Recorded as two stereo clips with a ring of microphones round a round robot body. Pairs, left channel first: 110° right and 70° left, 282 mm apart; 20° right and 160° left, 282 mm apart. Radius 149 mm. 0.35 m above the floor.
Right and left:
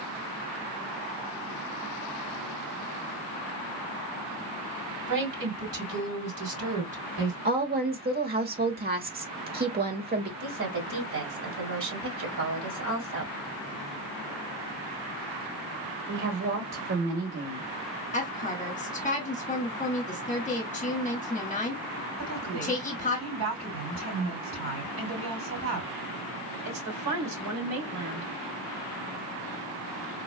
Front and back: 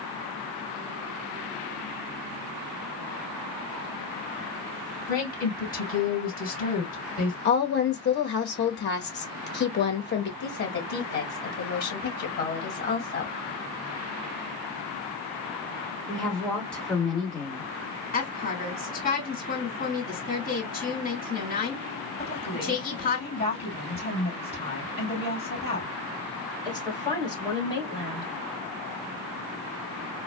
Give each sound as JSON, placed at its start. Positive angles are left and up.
{"t": 5.1, "sound": "a woman speaking", "azimuth_deg": 35, "distance_m": 3.0}
{"t": 7.5, "sound": "a woman speaking", "azimuth_deg": 20, "distance_m": 1.2}
{"t": 10.4, "sound": "a woman speaking", "azimuth_deg": 30, "distance_m": 2.0}
{"t": 16.1, "sound": "a woman speaking", "azimuth_deg": 65, "distance_m": 1.8}
{"t": 18.1, "sound": "a woman speaking", "azimuth_deg": -65, "distance_m": 1.5}
{"t": 22.2, "sound": "a woman speaking", "azimuth_deg": 45, "distance_m": 3.5}
{"t": 26.6, "sound": "a woman speaking", "azimuth_deg": 50, "distance_m": 2.5}